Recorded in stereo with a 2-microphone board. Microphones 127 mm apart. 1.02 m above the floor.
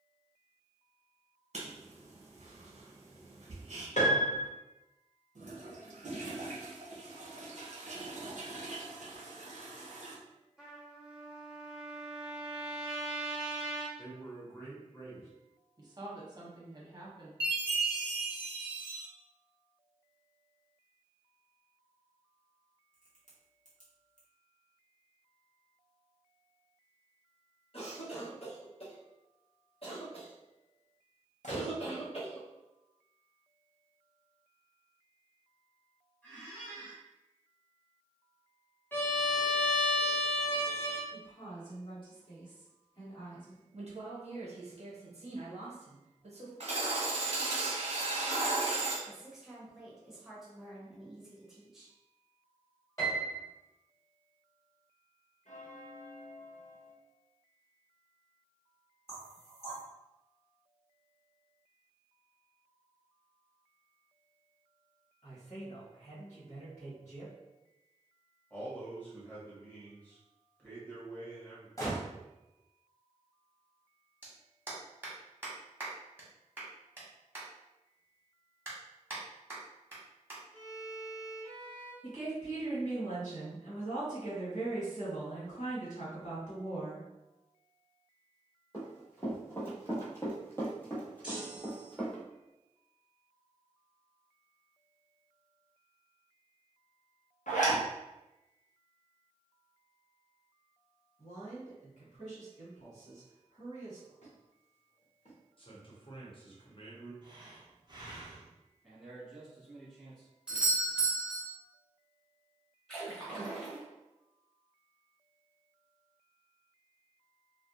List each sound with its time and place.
1.5 s writing: 60° right (ahead or behind), 1.1 m
4.0 s a piano: 70° left (ahead or behind), 0.6 m
5.3 s a toilet flushing: 70° right (ahead or behind), 0.7 m
10.6 s a trumpet: 5° right (ahead or behind), 0.6 m
14.0 s a man speaking: 20° left (ahead or behind), 1.2 m
15.8 s a woman speaking: 30° right (ahead or behind), 0.9 m
17.4 s a chime: 35° left (ahead or behind), 1.5 m
22.9 s a crack: 70° left (ahead or behind), 0.9 m
27.7 s a cough: 50° left (ahead or behind), 1.2 m
31.4 s a gunshot: 75° left (ahead or behind), 0.6 m
36.2 s a squeak: 15° left (ahead or behind), 1.3 m
38.9 s a violin: 15° left (ahead or behind), 0.5 m
41.1 s a woman speaking: 40° left (ahead or behind), 1.4 m
43.7 s a man speaking: 55° right (ahead or behind), 1.0 m
46.6 s hammering: 55° right (ahead or behind), 1.2 m
49.1 s a woman speaking: 5° right (ahead or behind), 0.9 m
53.0 s a piano: 25° left (ahead or behind), 1.4 m
55.5 s a bell: 70° left (ahead or behind), 0.7 m
59.1 s knocking: 50° left (ahead or behind), 1.3 m
65.2 s a man speaking: 65° left (ahead or behind), 1.6 m
68.5 s a man speaking: 15° left (ahead or behind), 1.1 m
71.8 s a gunshot: 25° left (ahead or behind), 0.8 m
74.2 s a clap: 15° right (ahead or behind), 0.9 m
80.5 s a violin: 30° right (ahead or behind), 0.9 m
82.0 s a woman speaking: 75° left (ahead or behind), 1.5 m
88.7 s running footsteps: 20° left (ahead or behind), 1.4 m; by 92.2 s 5° left (ahead or behind), 1.2 m
91.2 s a chime: 10° right (ahead or behind), 0.9 m
97.5 s a zipper: 75° left (ahead or behind), 0.8 m
101.2 s a man speaking: 70° left (ahead or behind), 1.3 m
104.2 s a squeak: 60° left (ahead or behind), 1.2 m
105.6 s a man speaking: 40° left (ahead or behind), 0.8 m
107.2 s breathing: 35° right (ahead or behind), 0.6 m
108.8 s a man speaking: 5° left (ahead or behind), 1.2 m
110.5 s a doorbell: 5° right (ahead or behind), 0.7 m
112.9 s a splash: 5° left (ahead or behind), 1.0 m